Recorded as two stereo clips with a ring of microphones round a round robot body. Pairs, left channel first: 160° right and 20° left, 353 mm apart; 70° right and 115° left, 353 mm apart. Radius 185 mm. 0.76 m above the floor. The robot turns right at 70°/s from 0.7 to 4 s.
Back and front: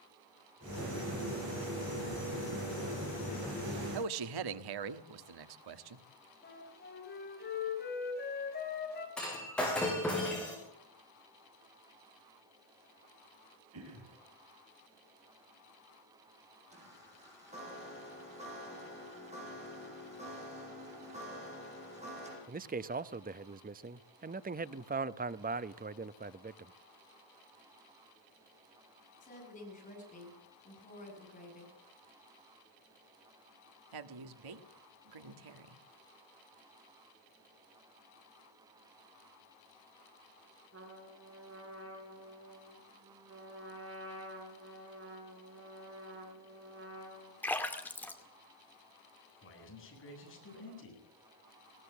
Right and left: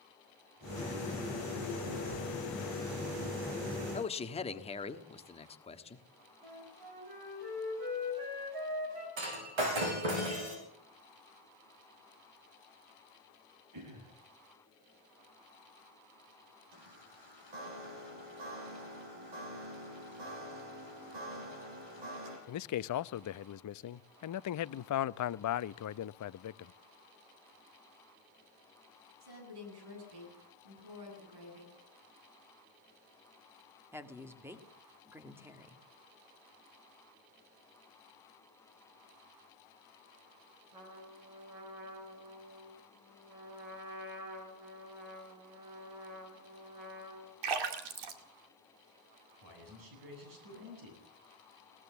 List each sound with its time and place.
3.9 s a man speaking: straight ahead, 1.4 m; by 6.0 s 5° left, 1.4 m
6.4 s a flute: 140° left, 6 m
9.2 s breaking glass: 115° left, 7 m
13.7 s throat clearing: 75° left, 7.5 m
16.7 s a chime: 95° left, 9 m
22.5 s a man speaking: 40° right, 0.6 m
29.2 s a woman speaking: 135° left, 9.5 m
33.9 s a woman speaking: 30° left, 2.0 m
40.7 s a trumpet: 75° left, 7.5 m
47.4 s a splash: 115° left, 2 m
49.4 s a man speaking: 145° left, 8.5 m